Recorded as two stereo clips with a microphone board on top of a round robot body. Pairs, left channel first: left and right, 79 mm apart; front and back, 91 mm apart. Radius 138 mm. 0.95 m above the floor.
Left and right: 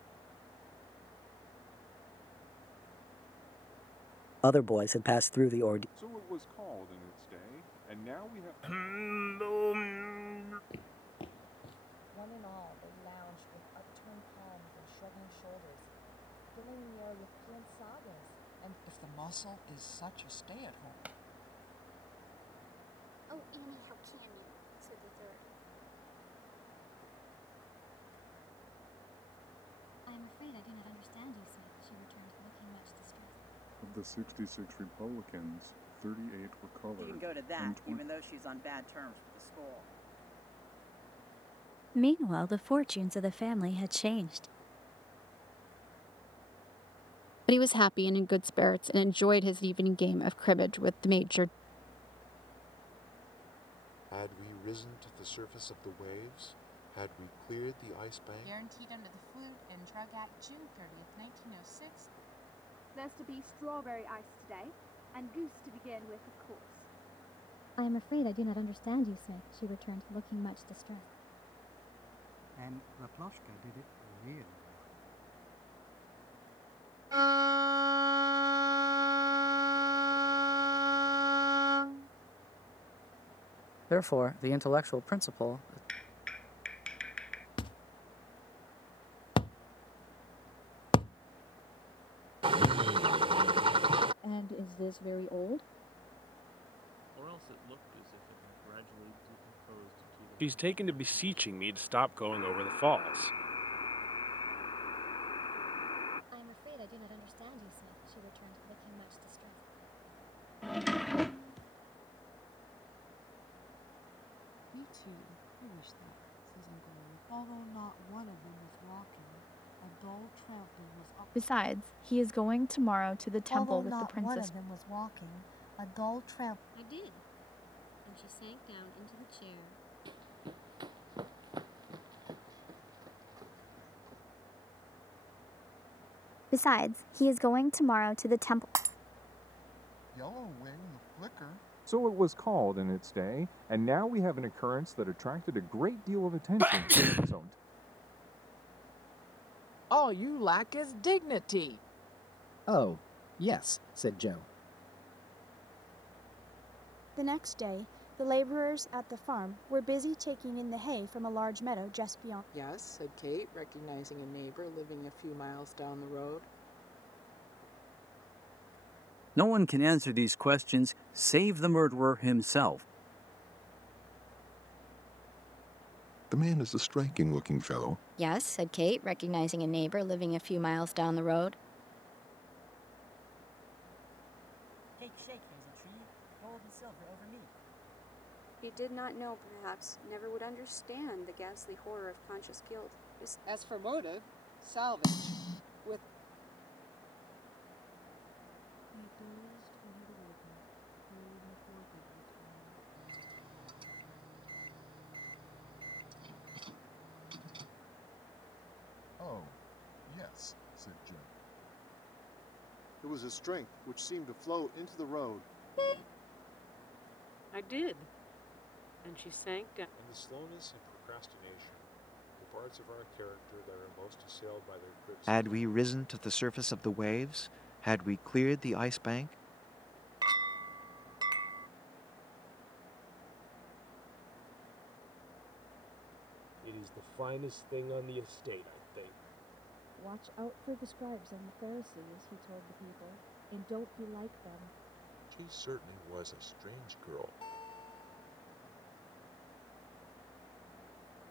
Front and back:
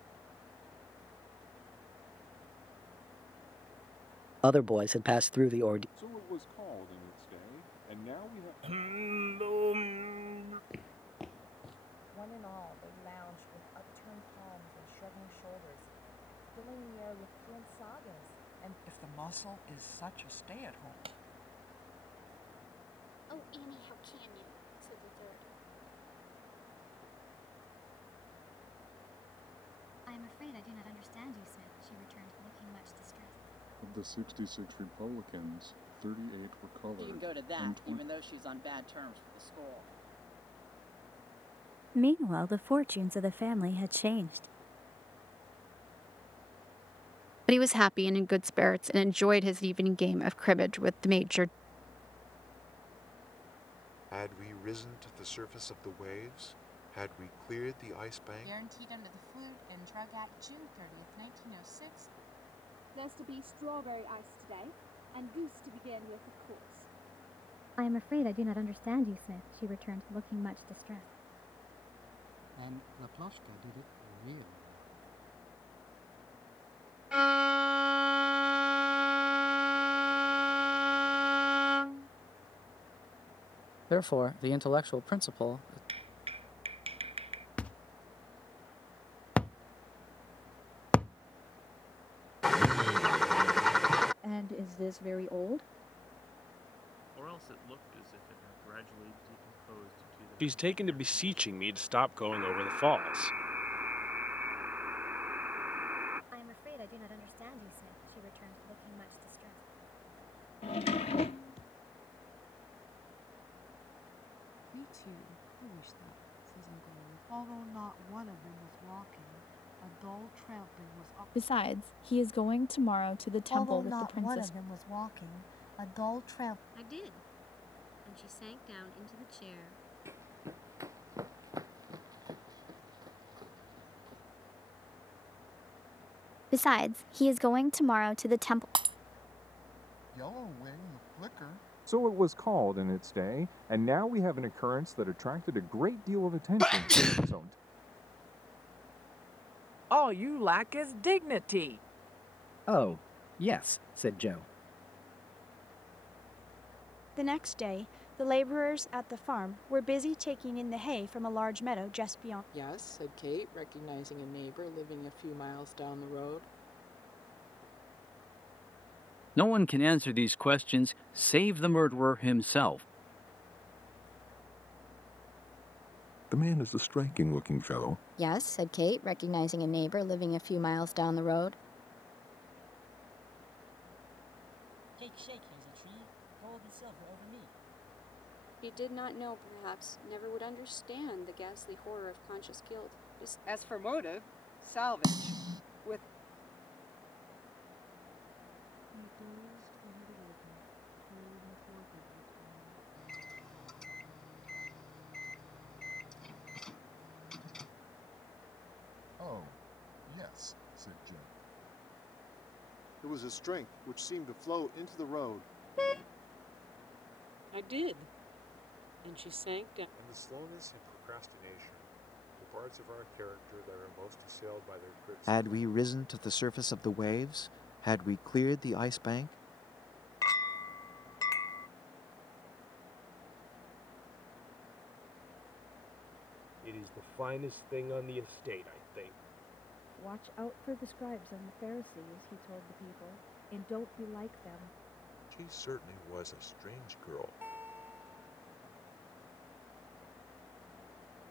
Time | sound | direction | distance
4.4 | a man speaking | 115° left | ?
6.0 | a man speaking | 10° left | ?
8.6 | singing | 175° right | ?
10.7 | footsteps | 95° left | ?
12.1 | a woman speaking | 65° left | ?
18.9 | a woman speaking | 70° left | ?
21.0 | a pop | 165° right | ?
23.3 | a woman speaking | 40° right | ?
30.1 | a woman speaking | 90° left | ?
33.8 | a man speaking | 145° right | ?
37.0 | a woman speaking | 145° right | ?
42.0 | a woman speaking | 165° right | ?
47.5 | a woman speaking | 95° left | ?
54.1 | a man speaking | 85° left | ?
58.4 | a woman speaking | 130° right | ?
63.0 | a woman speaking | 165° right | ?
67.8 | a woman speaking | 105° left | ?
72.6 | a man speaking | 150° right | ?
77.1 | a violin | 105° right | ?
83.9 | a man speaking | 40° left | ?
85.9 | a clap | 170° left | ?
87.6 | a thud | 75° left | ?
92.4 | a bird | 90° right | ?
94.2 | a woman speaking | 95° left | ?
97.2 | a man speaking | 90° right | ?
100.4 | a man speaking | 120° right | ?
102.3 | a buzzer | 105° left | ?
106.3 | a woman speaking | 110° right | ?
110.6 | a drawer | straight ahead | ?
114.7 | a woman speaking | 55° left | ?
117.3 | a woman speaking | 100° left | ?
121.3 | a woman speaking | 10° left | ?
123.5 | a woman speaking | 50° left | ?
126.8 | a woman speaking | 85° left | ?
130.1 | running footsteps | 120° right | ?
136.5 | a woman speaking | 90° left | ?
138.8 | breaking glass | 145° right | ?
140.1 | a man speaking | 50° left | ?
141.9 | a man speaking | 130° right | ?
146.6 | a sneeze | 75° right | ?
149.9 | a woman speaking | 110° left | ?
152.7 | a man speaking | 70° left | ?
157.2 | a woman speaking | 100° right | ?
162.5 | a woman speaking | 45° left | ?
169.4 | a man speaking | 65° right | ?
176.3 | a man speaking | 10° right | ?
178.2 | a woman speaking | 5° right | ?
185.0 | a man speaking | 150° right | ?
188.6 | a woman speaking | 35° left | ?
193.5 | a woman speaking | 75° right | ?
195.0 | a snare drum | 130° left | ?
198.9 | a woman speaking | 125° left | ?
202.9 | a microwave | 85° right | ?
209.2 | a man speaking | 135° left | ?
213.0 | a man speaking | 50° left | ?
215.8 | a car horn | 80° left | ?
217.5 | a woman speaking | 165° left | ?
220.0 | a man speaking | 120° left | ?
225.3 | a man speaking | 15° left | ?
230.2 | a clink | 55° right | ?
236.6 | a man speaking | 110° right | ?
240.0 | a woman speaking | 75° right | ?
245.3 | a man speaking | 55° right | ?
247.4 | a guitar | 110° left | ?